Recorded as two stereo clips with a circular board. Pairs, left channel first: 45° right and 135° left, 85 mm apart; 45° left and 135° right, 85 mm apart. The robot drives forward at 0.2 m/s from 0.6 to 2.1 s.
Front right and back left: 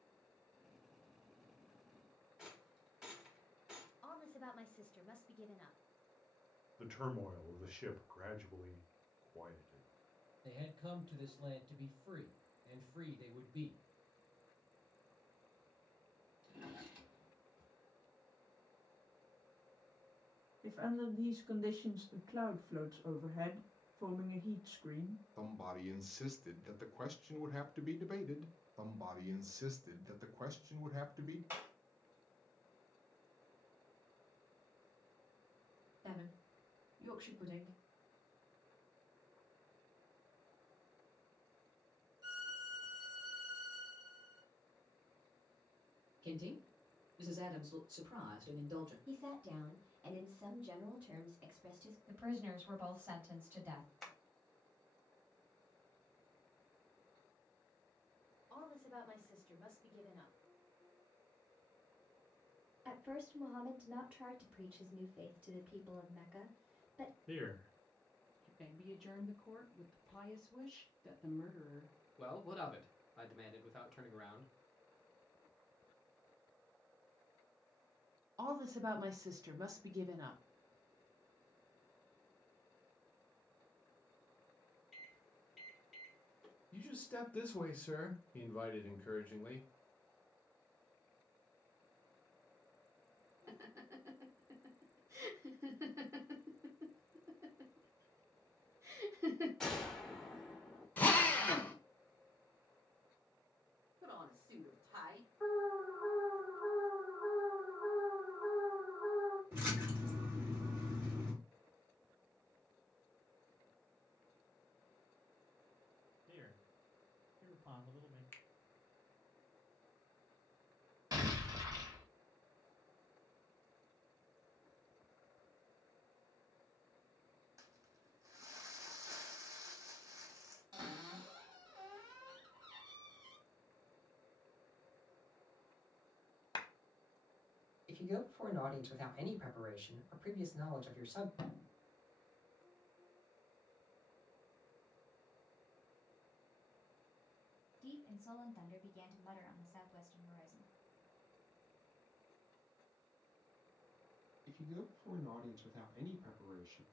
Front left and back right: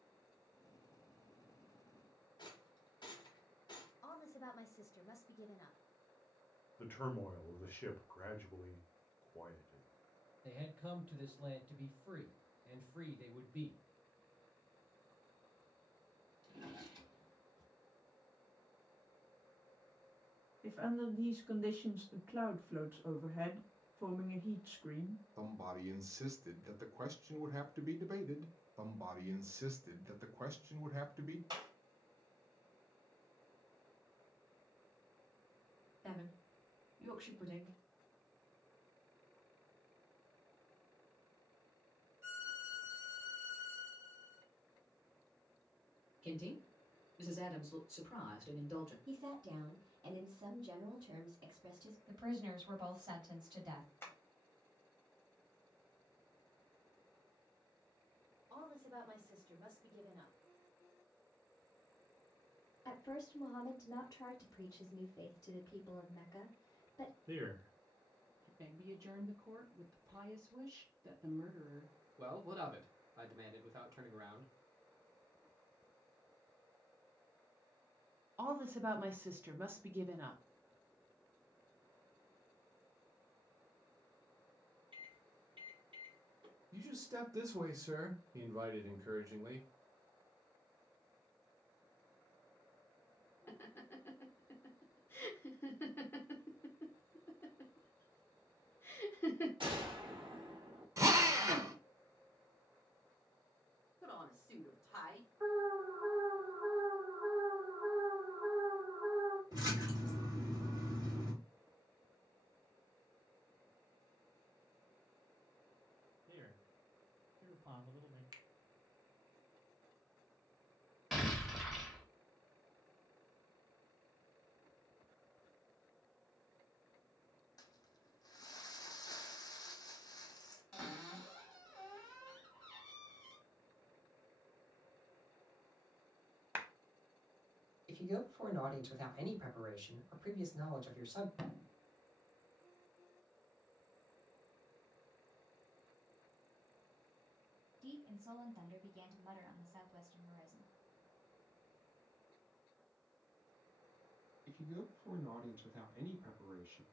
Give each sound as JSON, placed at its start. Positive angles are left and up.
{"t": 2.4, "sound": "a rattle", "azimuth_deg": 55, "distance_m": 0.9}
{"t": 4.0, "sound": "a woman speaking", "azimuth_deg": 25, "distance_m": 0.5}
{"t": 6.8, "sound": "a man speaking", "azimuth_deg": 70, "distance_m": 0.7}
{"t": 10.4, "sound": "a man speaking", "azimuth_deg": 155, "distance_m": 1.2}
{"t": 16.4, "sound": "a drawer", "azimuth_deg": -155, "distance_m": 1.5}
{"t": 20.6, "sound": "a woman speaking", "azimuth_deg": 170, "distance_m": 1.5}
{"t": 25.4, "sound": "a man speaking", "azimuth_deg": -135, "distance_m": 0.6}
{"t": 28.8, "sound": "a man speaking", "azimuth_deg": 175, "distance_m": 0.7}
{"t": 31.5, "sound": "a clap", "azimuth_deg": -160, "distance_m": 1.6}
{"t": 36.0, "sound": "a woman speaking", "azimuth_deg": 135, "distance_m": 1.4}
{"t": 42.2, "sound": "a violin", "azimuth_deg": 170, "distance_m": 0.9}
{"t": 46.2, "sound": "a woman speaking", "azimuth_deg": 135, "distance_m": 1.4}
{"t": 49.1, "sound": "a woman speaking", "azimuth_deg": -160, "distance_m": 1.8}
{"t": 52.1, "sound": "a woman speaking", "azimuth_deg": -160, "distance_m": 1.6}
{"t": 54.0, "sound": "tapping", "azimuth_deg": 40, "distance_m": 0.8}
{"t": 58.5, "sound": "a woman speaking", "azimuth_deg": -130, "distance_m": 1.3}
{"t": 62.9, "sound": "a woman speaking", "azimuth_deg": 70, "distance_m": 0.9}
{"t": 67.3, "sound": "a man speaking", "azimuth_deg": -140, "distance_m": 0.9}
{"t": 68.6, "sound": "a woman speaking", "azimuth_deg": -135, "distance_m": 0.7}
{"t": 72.2, "sound": "a man speaking", "azimuth_deg": -135, "distance_m": 0.7}
{"t": 78.4, "sound": "a woman speaking", "azimuth_deg": 170, "distance_m": 0.7}
{"t": 84.9, "sound": "a microwave", "azimuth_deg": -135, "distance_m": 0.9}
{"t": 86.7, "sound": "a man speaking", "azimuth_deg": -110, "distance_m": 0.7}
{"t": 93.5, "sound": "laughter", "azimuth_deg": 100, "distance_m": 1.0}
{"t": 99.6, "sound": "a gunshot", "azimuth_deg": -130, "distance_m": 1.0}
{"t": 101.0, "sound": "a drill", "azimuth_deg": -105, "distance_m": 0.6}
{"t": 104.0, "sound": "a woman speaking", "azimuth_deg": 130, "distance_m": 1.3}
{"t": 105.4, "sound": "an alarm", "azimuth_deg": -155, "distance_m": 1.4}
{"t": 109.5, "sound": "a splash", "azimuth_deg": -170, "distance_m": 1.6}
{"t": 116.3, "sound": "a man speaking", "azimuth_deg": -165, "distance_m": 1.0}
{"t": 118.3, "sound": "a finger snap", "azimuth_deg": -105, "distance_m": 0.5}
{"t": 121.1, "sound": "an explosion", "azimuth_deg": 135, "distance_m": 0.8}
{"t": 127.6, "sound": "crumpling", "azimuth_deg": 85, "distance_m": 0.6}
{"t": 130.7, "sound": "a cupboard door", "azimuth_deg": 125, "distance_m": 1.7}
{"t": 136.6, "sound": "a clap", "azimuth_deg": -70, "distance_m": 0.5}
{"t": 137.9, "sound": "a man speaking", "azimuth_deg": -155, "distance_m": 1.6}
{"t": 141.4, "sound": "a thud", "azimuth_deg": -45, "distance_m": 0.5}
{"t": 147.8, "sound": "a woman speaking", "azimuth_deg": -105, "distance_m": 1.3}
{"t": 154.5, "sound": "a man speaking", "azimuth_deg": 165, "distance_m": 1.5}